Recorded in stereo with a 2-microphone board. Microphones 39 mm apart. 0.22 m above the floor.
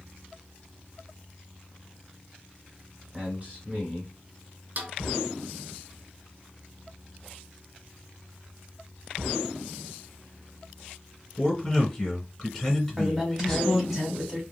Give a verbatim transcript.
and me. Poor Pinocchio pretended to be. Are the men retired content with their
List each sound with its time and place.
3.1 s a man speaking: 35° right (ahead or behind), 1.6 m
4.8 s a snare drum: 45° right (ahead or behind), 0.8 m
11.4 s a man speaking: 15° left (ahead or behind), 2 m
13.0 s a man speaking: 10° right (ahead or behind), 1.8 m